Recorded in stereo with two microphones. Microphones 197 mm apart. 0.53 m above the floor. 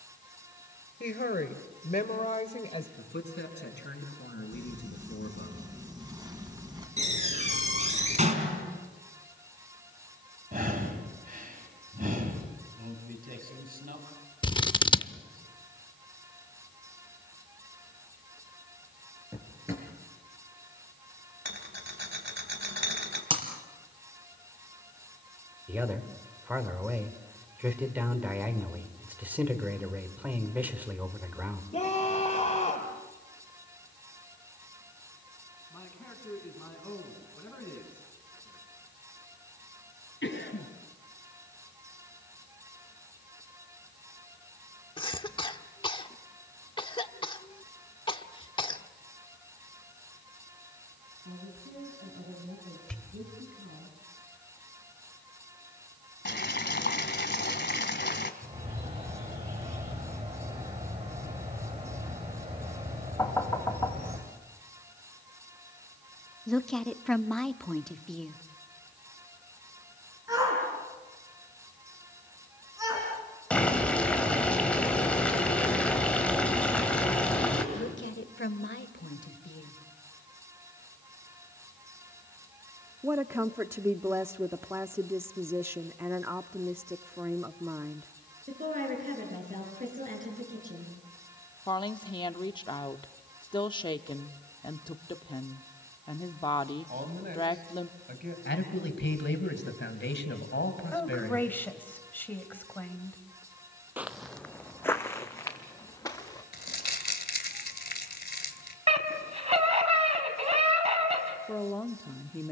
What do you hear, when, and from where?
1.0 s a woman speaking: 60° left (ahead or behind), 2.5 m; by 2.9 s 25° left (ahead or behind), 2 m
3.0 s a man speaking: 65° left (ahead or behind), 5.5 m
4.5 s crumpling: 20° right (ahead or behind), 4 m
7.0 s a door slam: 35° right (ahead or behind), 4.5 m
10.5 s breathing: 45° right (ahead or behind), 4 m
12.8 s a man speaking: 45° right (ahead or behind), 4.5 m
14.4 s scissors: 25° left (ahead or behind), 0.6 m
19.3 s a drawer: 15° right (ahead or behind), 5 m
21.4 s a rattle: 65° right (ahead or behind), 3 m
23.3 s breaking glass: 25° right (ahead or behind), 3.5 m
25.7 s a man speaking: 10° right (ahead or behind), 2 m
31.7 s a scream: 35° left (ahead or behind), 2.5 m
35.7 s a man speaking: 10° left (ahead or behind), 6.5 m
40.2 s a cough: 75° left (ahead or behind), 4.5 m
45.0 s a cough: 25° left (ahead or behind), 1.2 m
51.2 s a woman speaking: 75° right (ahead or behind), 4.5 m
52.9 s a pop: 5° left (ahead or behind), 2.5 m
56.2 s boiling: 60° left (ahead or behind), 1.6 m
58.4 s a bird: 30° right (ahead or behind), 8 m
63.2 s knocking: 15° left (ahead or behind), 3 m
66.5 s a woman speaking: 5° left (ahead or behind), 0.6 m
70.3 s a shout: 15° right (ahead or behind), 6 m
73.5 s boiling: 5° left (ahead or behind), 3 m
77.7 s a woman speaking: 70° left (ahead or behind), 1.7 m
83.0 s a woman speaking: 10° right (ahead or behind), 0.6 m
88.5 s a woman speaking: 40° right (ahead or behind), 7.5 m
91.7 s a woman speaking: 25° left (ahead or behind), 0.9 m
96.9 s a woman speaking: 50° right (ahead or behind), 3.5 m
98.5 s a man speaking: 75° left (ahead or behind), 3.5 m
100.9 s a woman speaking: 10° left (ahead or behind), 2 m
104.0 s footsteps: 10° right (ahead or behind), 0.6 m; by 106.4 s 15° left (ahead or behind), 3 m
106.5 s crumpling: 55° left (ahead or behind), 2 m
108.9 s a scream: 30° right (ahead or behind), 4.5 m
111.5 s a woman speaking: 10° left (ahead or behind), 0.8 m